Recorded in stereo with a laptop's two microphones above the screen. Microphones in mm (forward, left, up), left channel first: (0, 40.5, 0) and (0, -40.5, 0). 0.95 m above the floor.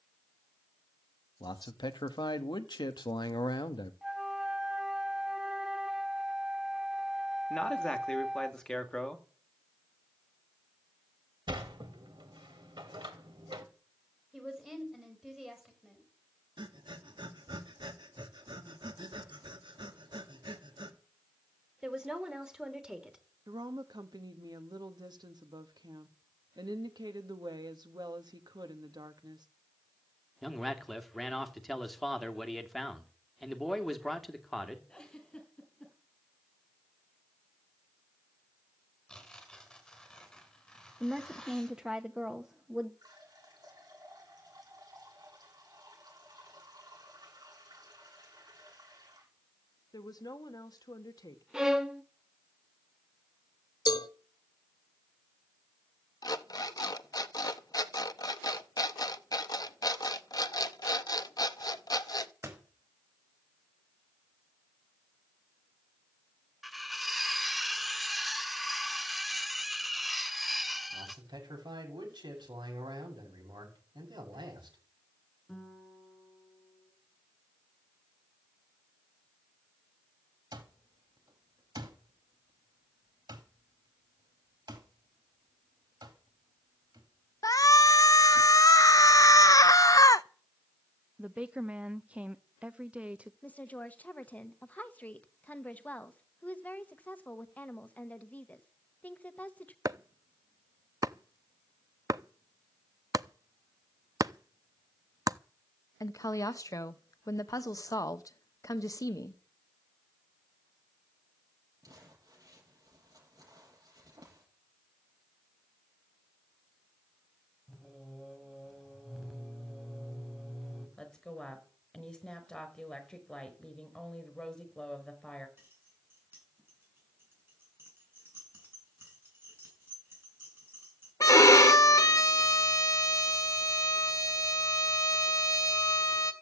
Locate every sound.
1.4 s a man speaking: 70° left (ahead or behind), 1.1 m
4.0 s a flute: 5° right (ahead or behind), 0.6 m
7.5 s a man speaking: 10° left (ahead or behind), 2.5 m
11.5 s a sliding door: 80° right, 2 m
14.3 s a woman speaking: 5° right (ahead or behind), 6 m
16.6 s breathing: 80° right, 1.4 m
21.8 s a woman speaking: 10° right (ahead or behind), 3.5 m
23.5 s a woman speaking: 65° right (ahead or behind), 1.6 m
30.4 s a man speaking: centre (ahead or behind), 2.5 m
34.9 s a giggle: 10° left (ahead or behind), 5 m
39.1 s tearing paper: 10° left (ahead or behind), 4.5 m
41.0 s a woman speaking: 10° right (ahead or behind), 0.8 m
43.0 s a running tap: 55° right (ahead or behind), 8 m
49.9 s a woman speaking: 55° left (ahead or behind), 1.0 m
51.5 s a violin: 10° right (ahead or behind), 0.8 m
53.9 s a cowbell: 60° left (ahead or behind), 1.2 m
56.2 s an alarm clock: 55° left (ahead or behind), 0.6 m
62.4 s a door slam: 35° right (ahead or behind), 4.5 m
66.6 s cutlery clinking: centre (ahead or behind), 1.3 m
70.9 s a man speaking: 70° right (ahead or behind), 7 m
75.5 s a guitar: 5° left (ahead or behind), 5.5 m
80.5 s an alarm clock: 65° right (ahead or behind), 2 m
87.4 s a shout: 45° left (ahead or behind), 0.5 m
91.2 s a woman speaking: 15° right (ahead or behind), 0.6 m
93.4 s a woman speaking: 20° left (ahead or behind), 0.9 m
99.8 s chopping: 45° right (ahead or behind), 0.6 m
106.0 s a woman speaking: 45° left (ahead or behind), 0.9 m
111.8 s crumpling: 50° right (ahead or behind), 8 m
117.7 s singing: centre (ahead or behind), 6 m
121.0 s a woman speaking: 10° left (ahead or behind), 5 m
125.6 s keys jangling: 30° right (ahead or behind), 7.5 m
131.2 s a violin: 45° left (ahead or behind), 1.4 m